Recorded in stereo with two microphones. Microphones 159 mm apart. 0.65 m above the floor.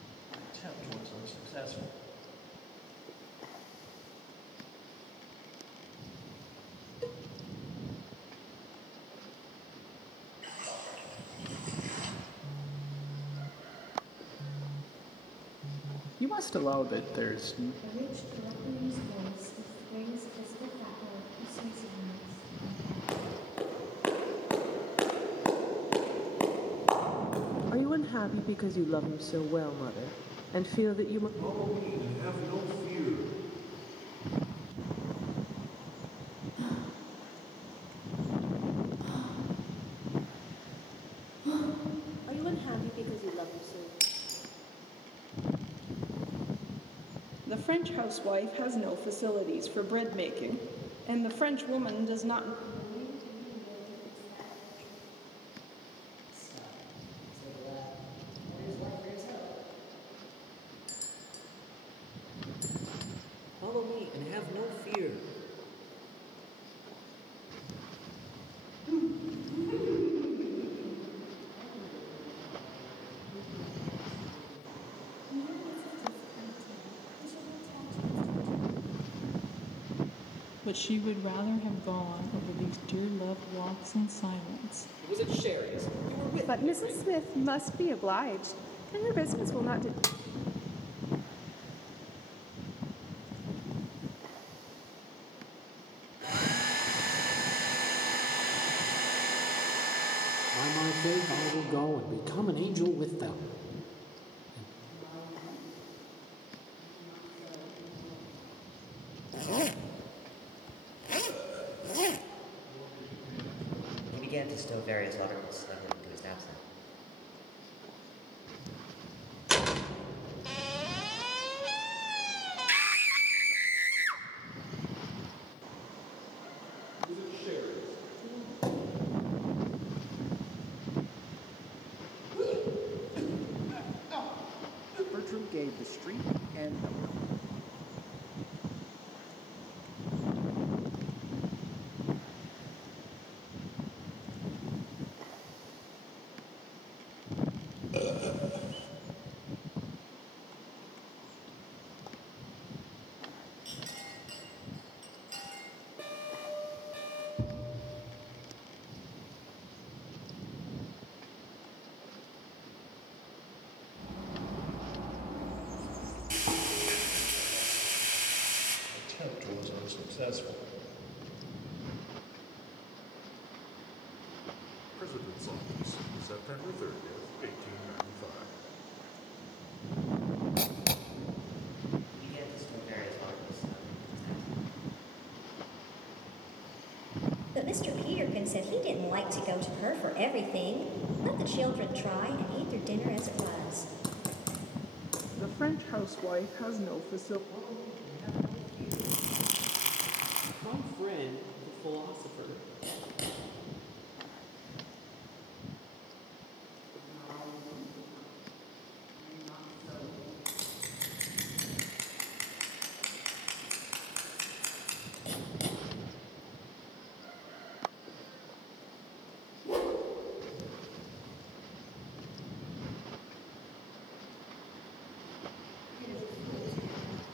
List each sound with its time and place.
0.3 s a man speaking: 5° left (ahead or behind), 4.5 m
7.0 s a cowbell: 10° left (ahead or behind), 0.8 m
10.4 s a splash: 60° right (ahead or behind), 3 m
12.2 s a phone buzzing: 15° right (ahead or behind), 0.5 m
16.2 s a man speaking: 25° left (ahead or behind), 1.0 m
17.8 s a woman speaking: 60° right (ahead or behind), 3 m
23.1 s a clap: 10° left (ahead or behind), 4 m
27.7 s a woman speaking: 25° left (ahead or behind), 0.7 m
31.4 s a man speaking: 25° right (ahead or behind), 8.5 m
36.6 s a gasp: 50° left (ahead or behind), 8.5 m
42.3 s a woman speaking: 40° left (ahead or behind), 1.6 m
44.0 s breaking glass: 65° left (ahead or behind), 3.5 m
47.5 s a woman speaking: 45° right (ahead or behind), 1.4 m
52.6 s a woman speaking: 75° left (ahead or behind), 4.5 m
56.3 s a man speaking: 80° left, 5.5 m
60.9 s a bell: 50° left (ahead or behind), 3 m
63.6 s a man speaking: 65° right (ahead or behind), 1.7 m
68.9 s laughter: 20° left (ahead or behind), 6 m
71.5 s a woman speaking: 30° left (ahead or behind), 6.5 m
75.3 s a woman speaking: 75° right (ahead or behind), 5.5 m
80.7 s a woman speaking: 40° left (ahead or behind), 0.8 m
85.0 s a man speaking: 45° right (ahead or behind), 2.5 m
86.5 s a woman speaking: 15° left (ahead or behind), 0.9 m
90.0 s a snare drum: 20° left (ahead or behind), 0.7 m
96.2 s a hair dryer: 75° right (ahead or behind), 3 m
100.5 s a man speaking: 25° left (ahead or behind), 1.5 m
104.8 s a woman speaking: 85° left, 9 m
109.3 s a zipper: 60° left (ahead or behind), 0.7 m
111.2 s a bird: 15° right (ahead or behind), 5 m
112.7 s a man speaking: 65° left (ahead or behind), 9.5 m
114.1 s a man speaking: 75° left (ahead or behind), 2.5 m
119.5 s a door slam: centre (ahead or behind), 1.4 m
122.7 s a scream: 15° right (ahead or behind), 1.2 m
127.0 s a man speaking: 55° right (ahead or behind), 3.5 m
128.6 s a thud: 25° left (ahead or behind), 2 m
132.3 s a shout: 5° left (ahead or behind), 4 m
135.1 s a man speaking: 20° right (ahead or behind), 0.7 m
147.9 s a bird: 50° left (ahead or behind), 1.7 m
153.7 s a clink: 50° right (ahead or behind), 6.5 m
156.0 s an alarm: 10° right (ahead or behind), 5 m
157.4 s a thud: 80° left, 4 m
164.0 s a bird: 75° right (ahead or behind), 7.5 m
166.3 s frying: 65° right (ahead or behind), 4 m
168.9 s a man speaking: 65° right (ahead or behind), 3 m
175.0 s a man speaking: 20° left (ahead or behind), 2.5 m
180.6 s writing: 70° left (ahead or behind), 1.0 m
182.1 s a man speaking: 75° left (ahead or behind), 5.5 m
187.6 s a woman speaking: 55° right (ahead or behind), 3 m
193.2 s typing on a keyboard: 30° left (ahead or behind), 2.0 m
195.4 s a woman speaking: 20° left (ahead or behind), 0.9 m
197.5 s a man speaking: 5° right (ahead or behind), 5 m
198.9 s crumpling: 50° left (ahead or behind), 1.5 m
200.6 s a man speaking: 55° right (ahead or behind), 1.7 m
202.8 s writing: 65° left (ahead or behind), 4 m
206.9 s a woman speaking: 10° left (ahead or behind), 8 m
210.4 s scissors: 15° right (ahead or behind), 5 m
215.2 s writing: 55° left (ahead or behind), 3 m
219.7 s a whoosh: 45° left (ahead or behind), 6.5 m
225.9 s a woman speaking: 75° right (ahead or behind), 7 m